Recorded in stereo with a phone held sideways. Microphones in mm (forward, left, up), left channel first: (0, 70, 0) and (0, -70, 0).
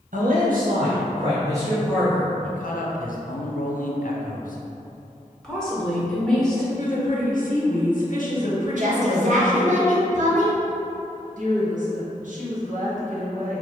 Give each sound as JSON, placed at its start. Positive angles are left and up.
{"t": 0.1, "sound": "a man speaking", "side_deg": -70, "distance_m": 0.8}
{"t": 2.4, "sound": "a man speaking", "side_deg": 75, "distance_m": 0.7}
{"t": 5.4, "sound": "a woman speaking", "side_deg": 5, "distance_m": 1.3}
{"t": 6.8, "sound": "a woman speaking", "side_deg": 70, "distance_m": 0.9}
{"t": 8.8, "sound": "a woman speaking", "side_deg": -65, "distance_m": 1.0}
{"t": 11.4, "sound": "a woman speaking", "side_deg": -65, "distance_m": 1.1}